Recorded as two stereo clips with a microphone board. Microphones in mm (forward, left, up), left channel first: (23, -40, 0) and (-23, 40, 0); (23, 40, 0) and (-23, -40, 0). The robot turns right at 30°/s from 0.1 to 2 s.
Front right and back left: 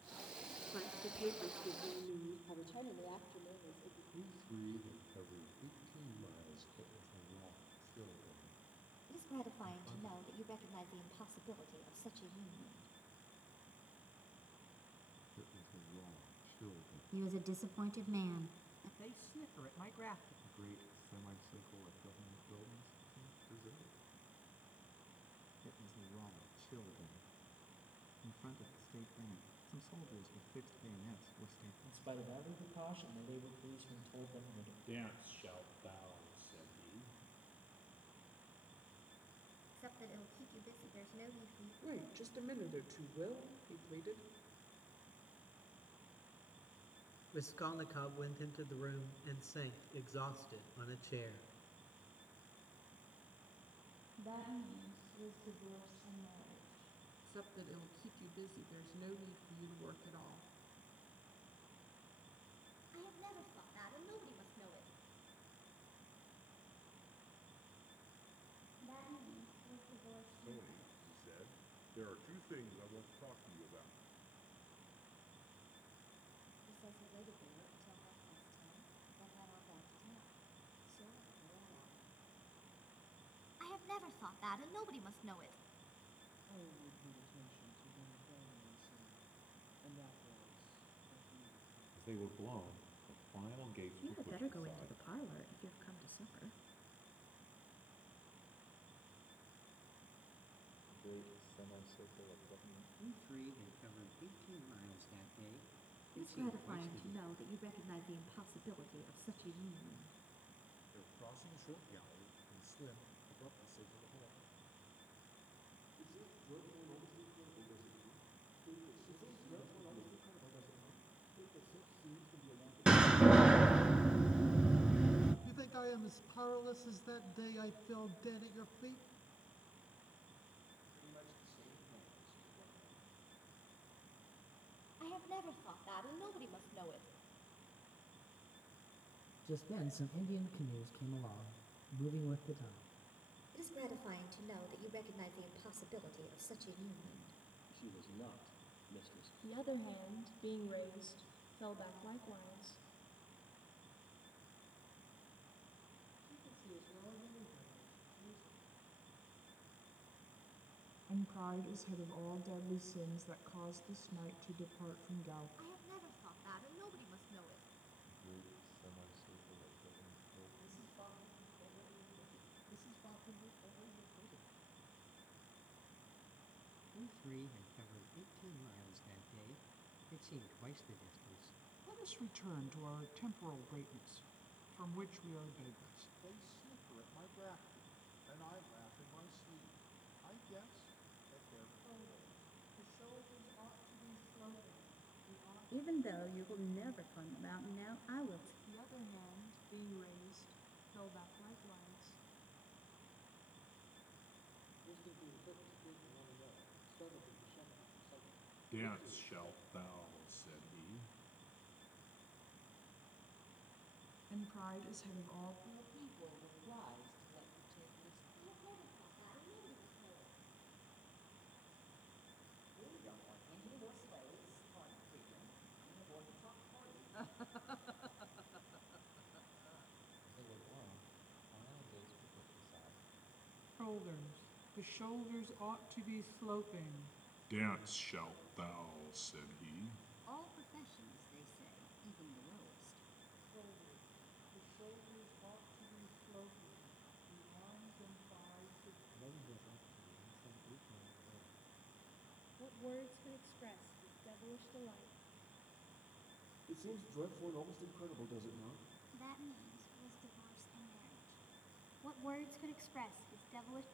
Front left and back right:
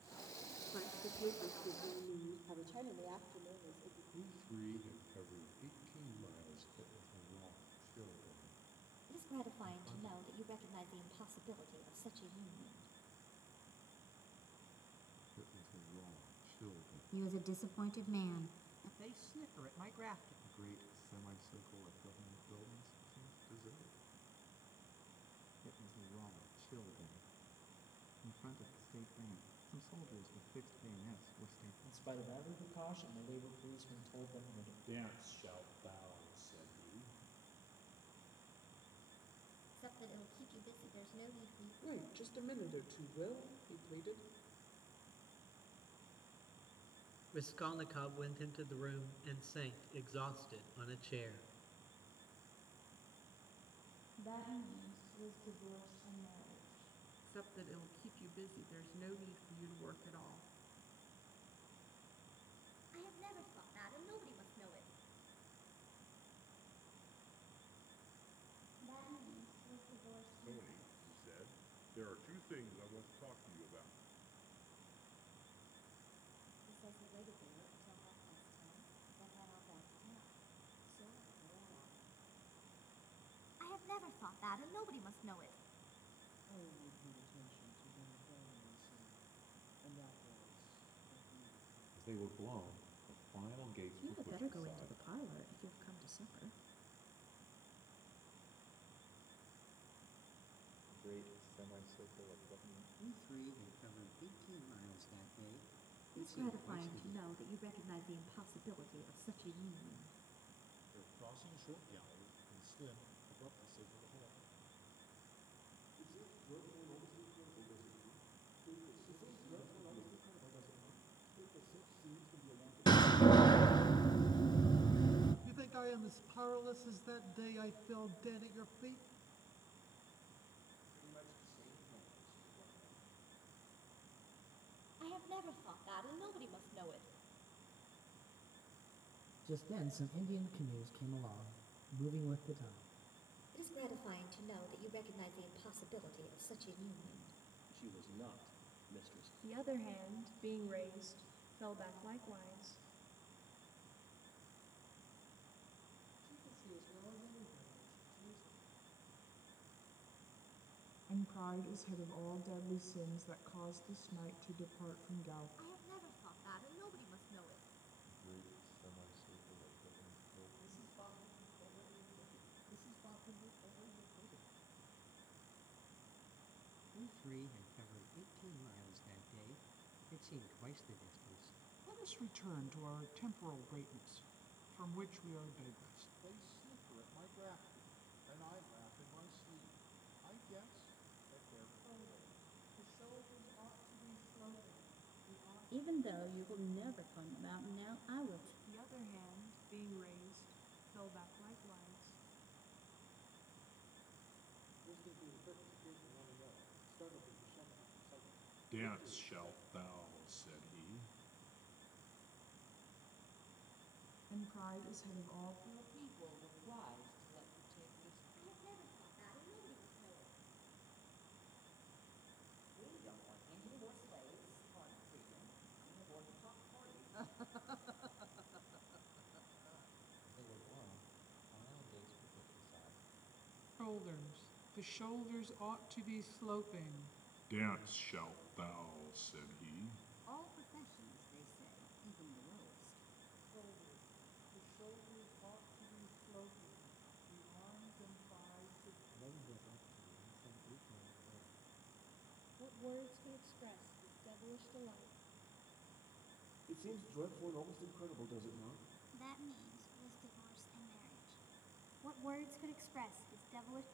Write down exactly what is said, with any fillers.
Practically, I could only have a China in the afternoon. Who created every eighteen miles to interlock children? It is gratifying to know that you recognize the impossibility of such a union. To interlock children. You as a disappointed man. They snicker at my grafting. Great semicircle of government buildings seems deserted. It interlock children. In front of the state bank, some soldiers with fixed bayonets were stationed. In spite of every precaution, the labor policeman told them that dance shalt thou, said he. Except that it'll keep you busy. There's no need for you. Wait, just a minute or two, Will, he pleaded. Raskolnikov went into the room and sank, exhausted, on a chair. That means was divorce and marriage. Except that it'll keep you busy. There's no need for you to work at all. I have never thought that, and nobody must know it. That means was divorce and marriage. Tony, he said, there are two things I want to talk to you about. He says he waited there until half past ten, then went on back to town. So, ran out. I have never thought that, and nobody must know it. I only paid attention to one thing, and that was... As they were blown, the final gates were pushed aside. You had better go into the parlor if you've come to supper. A great semicircle of government. We three had covered eighteen miles that day. It's gratifying to know that you recognize the impossibility of such a union. They were crossing a short gallery and Slim abruptly said to the hall. Is this dreadful and honestly critical, does it? Is this dreadful and honestly critical, does it? You think I am as powerless as that day I fell dead at your feet? Pretty much the same thing. I have never thought that, and nobody must know it. Just then, some Indian canoes came along, moving with the tide. It is gratifying to know that you recognize the impossibility of such a union. She was not mistress. The other hand, being raised, fell back likewise. And pride is head of all deadly sins that caused this night to depart from Galp. I have never thought that, and nobody must know it. Great semicircle of government buildings. This is Father. This is Father. We three had covered eighteen miles that day. It seemed twice the distance. Let us return to our temporal greatness, from which we are beggars. They snicker at my grafting, and I laugh in my sleep. I guess that they're photos. The soldiers ought to be floating. Even though you will never climb the mountain now, I will. The other hand, being raised, fell back likewise. Dance shalt thou, said he. And pride is head of all poor people with flies. What to take this? I have never thought that. I know this story. We don't want any more slaves on freedom. I'm going to talk party. They were blown. Final gates were pushed aside. Shoulders. The shoulders ought to be sloping. Dance shalt thou, said he. All professions, they say, even the lowest. Shoulders. The shoulders ought to be sloping. The arms and thighs of... What words can express this devilish delight? It seems dreadful and almost incredible, does it not? That means was divorce and marriage. What words could express this devilish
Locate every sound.
0.7 s a woman speaking: 15° left, 1.9 m; by 2.4 s 55° left, 1.9 m
2.5 s a woman speaking: 80° right, 3.5 m
4.1 s a man speaking: 155° left, 4 m
6.8 s a man speaking: straight behind, 7 m
9.1 s a woman speaking: 135° right, 4.5 m
15.4 s a man speaking: 80° right, 1.2 m
17.1 s a woman speaking: 85° left, 1.3 m
19.0 s a man speaking: 65° right, 1.0 m
20.4 s a man speaking: 140° left, 1.6 m
25.6 s a man speaking: 5° left, 1.3 m
31.8 s a man speaking: 110° left, 4.5 m
34.9 s a man speaking: 170° right, 3.5 m
39.8 s a woman speaking: 65° left, 2.5 m
41.8 s a woman speaking: 75° left, 2.5 m
47.3 s a man speaking: 15° right, 1.7 m
54.2 s a woman speaking: 115° left, 7.5 m
57.3 s a woman speaking: 125° left, 1.7 m
62.9 s a woman speaking: 170° left, 3.5 m
68.8 s a woman speaking: 170° right, 6.5 m
70.5 s a man speaking: 165° left, 2 m
76.7 s a woman speaking: 175° left, 5.5 m
83.6 s a woman speaking: 25° left, 1.2 m
86.5 s a woman speaking: 90° left, 3 m
92.0 s a man speaking: 175° right, 3 m
94.0 s a woman speaking: 125° right, 1.6 m
100.9 s a man speaking: 65° right, 3 m
103.0 s a man speaking: 65° left, 2 m
106.2 s a woman speaking: straight behind, 1.7 m
110.9 s a man speaking: 115° right, 2.5 m
116.0 s a man speaking: 100° left, 7 m
119.1 s a man speaking: 160° right, 7 m
122.9 s a door slam: 40° left, 1.3 m
125.5 s a man speaking: 85° right, 1.5 m
130.9 s a man speaking: 120° left, 8 m
135.0 s a woman speaking: 130° right, 3.5 m
139.4 s a man speaking: 100° right, 1.4 m
143.5 s a woman speaking: 80° left, 3 m
147.7 s a man speaking: 80° right, 3 m
149.4 s a woman speaking: 75° right, 3 m
156.2 s a woman speaking: 170° right, 9.5 m
161.1 s a woman speaking: 90° left, 1.4 m
165.6 s a woman speaking: 90° left, 1.7 m
168.1 s a man speaking: 85° left, 4.5 m
170.6 s a man speaking: 110° left, 10 m
172.7 s a man speaking: 155° right, 2.5 m
176.9 s a man speaking: straight behind, 1.0 m
181.9 s a woman speaking: straight behind, 1.0 m
186.2 s a man speaking: 145° right, 5 m
191.8 s a woman speaking: straight behind, 8.5 m
195.7 s a woman speaking: 115° right, 2 m
198.7 s a woman speaking: 70° right, 1.7 m
204.8 s a man speaking: 70° right, 3.5 m
208.7 s a man speaking: 40° right, 1.1 m
214.3 s a woman speaking: 25° left, 2 m
215.6 s a woman speaking: 150° left, 5.5 m
218.4 s a woman speaking: 145° left, 3.5 m
222.8 s a man speaking: 175° left, 9 m
227.1 s laughter: 130° right, 1.4 m
230.3 s a man speaking: 85° left, 5 m
233.8 s a woman speaking: 145° left, 1.2 m
237.5 s a man speaking: 30° left, 1.5 m
240.3 s a woman speaking: 25° left, 1.4 m
243.5 s a woman speaking: 120° left, 8.5 m
249.1 s a man speaking: 145° left, 3 m
252.6 s a woman speaking: 125° right, 3 m
256.7 s a man speaking: 170° left, 4 m
259.1 s a woman speaking: 150° left, 1.7 m
262.0 s a woman speaking: 115° right, 1.4 m